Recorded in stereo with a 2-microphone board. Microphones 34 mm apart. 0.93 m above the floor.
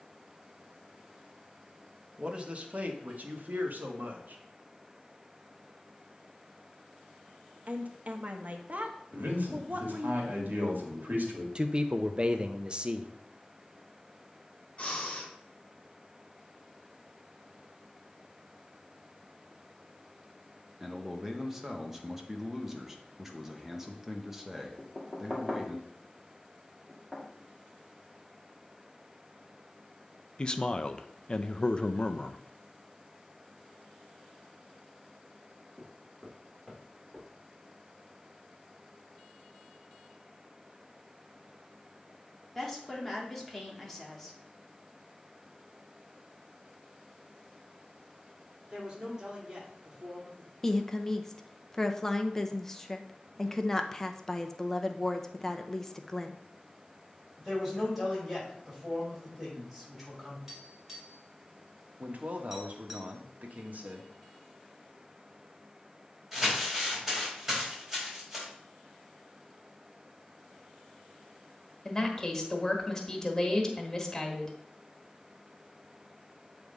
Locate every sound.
2.2 s a man speaking: 30° right (ahead or behind), 0.9 m; by 4.4 s 75° right (ahead or behind), 1.6 m
7.7 s a woman speaking: 50° right (ahead or behind), 1.0 m
9.1 s a man speaking: 70° right (ahead or behind), 1.9 m
11.6 s a man speaking: 30° right (ahead or behind), 0.5 m
14.8 s breathing: 35° left (ahead or behind), 3 m
20.8 s a man speaking: 10° right (ahead or behind), 1.2 m
24.8 s knocking: 5° right (ahead or behind), 1.9 m
30.4 s a man speaking: 30° left (ahead or behind), 0.5 m
35.8 s footsteps: 5° right (ahead or behind), 3 m; by 37.3 s centre (ahead or behind), 4.5 m
42.5 s a woman speaking: 5° left (ahead or behind), 1.9 m
48.6 s a man speaking: 25° right (ahead or behind), 2.5 m
50.6 s a woman speaking: 15° left (ahead or behind), 0.6 m
57.4 s a man speaking: centre (ahead or behind), 5 m
60.5 s tapping: 10° right (ahead or behind), 4 m
62.0 s a man speaking: 50° right (ahead or behind), 1.2 m
66.3 s crumpling: 5° right (ahead or behind), 4 m
71.8 s a woman speaking: 15° left (ahead or behind), 1.5 m